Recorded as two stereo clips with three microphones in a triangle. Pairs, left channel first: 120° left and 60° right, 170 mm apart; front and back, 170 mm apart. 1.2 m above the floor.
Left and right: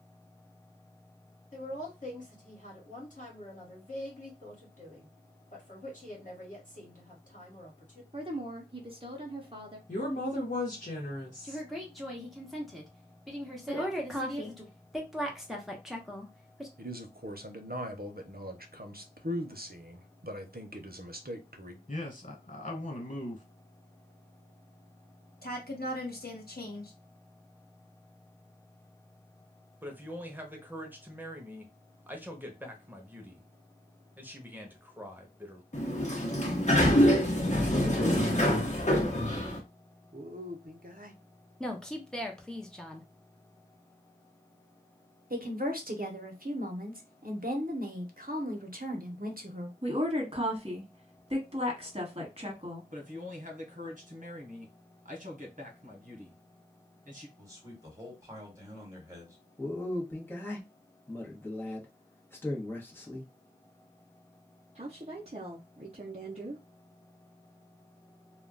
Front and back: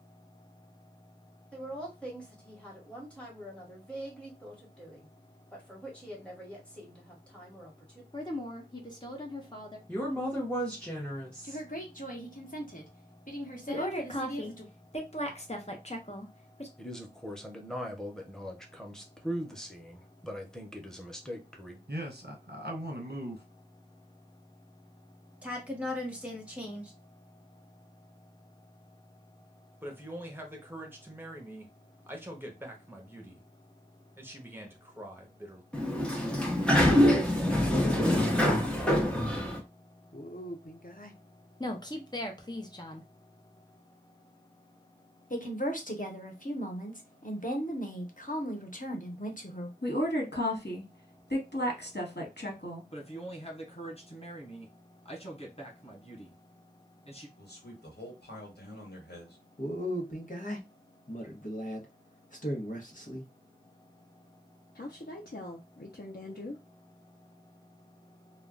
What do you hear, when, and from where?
1.5 s a woman speaking: 85° left, 1.3 m
8.1 s a woman speaking: 40° right, 0.6 m
9.9 s a woman speaking: 85° left, 0.9 m
11.4 s a woman speaking: 30° left, 1.1 m
13.7 s a woman speaking: 25° left, 0.8 m
16.8 s a man speaking: 85° right, 0.6 m
21.9 s a man speaking: 160° left, 1.1 m
25.4 s a woman speaking: 100° left, 1.0 m
29.8 s a man speaking: 125° right, 0.7 m
35.7 s a sliding door: 85° left, 0.8 m
40.1 s a man speaking: 30° right, 0.6 m
41.6 s a woman speaking: 35° left, 0.6 m
45.3 s a woman speaking: 35° right, 0.7 m
49.8 s a woman speaking: 5° right, 1.1 m
52.9 s a man speaking: 40° right, 1.0 m
57.4 s a man speaking: 10° left, 1.3 m
59.6 s a man speaking: 45° left, 0.8 m
64.8 s a woman speaking: 15° right, 0.5 m